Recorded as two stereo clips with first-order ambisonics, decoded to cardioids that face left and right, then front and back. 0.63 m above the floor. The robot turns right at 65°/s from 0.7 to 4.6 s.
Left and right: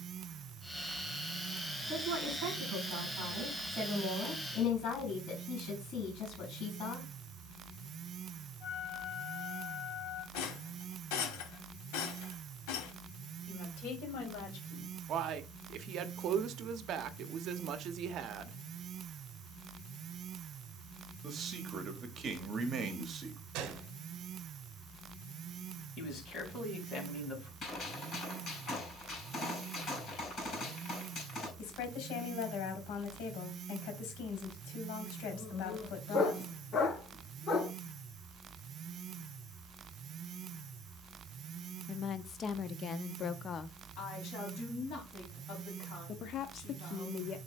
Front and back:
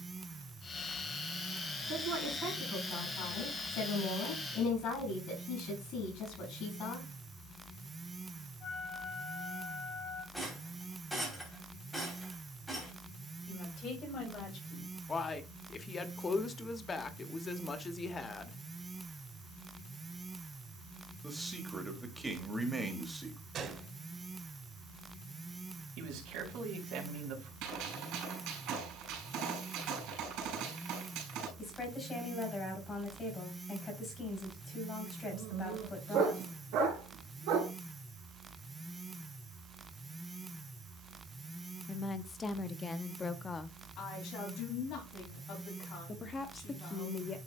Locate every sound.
1.9 s a woman speaking: 130° right, 5.5 m; by 7.1 s 45° left, 5.5 m
8.6 s a flute: 50° left, 3.5 m
10.3 s a rattle: 90° left, 3 m
13.5 s a woman speaking: 55° left, 4 m
15.1 s a man speaking: 65° right, 0.7 m
21.2 s a man speaking: 105° right, 1.2 m
23.5 s a gunshot: 120° right, 1.1 m
26.0 s a man speaking: 150° left, 3.5 m
27.6 s a gunshot: 150° left, 4 m
31.6 s a woman speaking: 70° left, 3.5 m
35.3 s a dog barking: 155° left, 3 m
41.9 s a woman speaking: 55° left, 0.6 m
44.0 s a woman speaking: 45° left, 4.5 m
46.1 s a woman speaking: 60° left, 0.8 m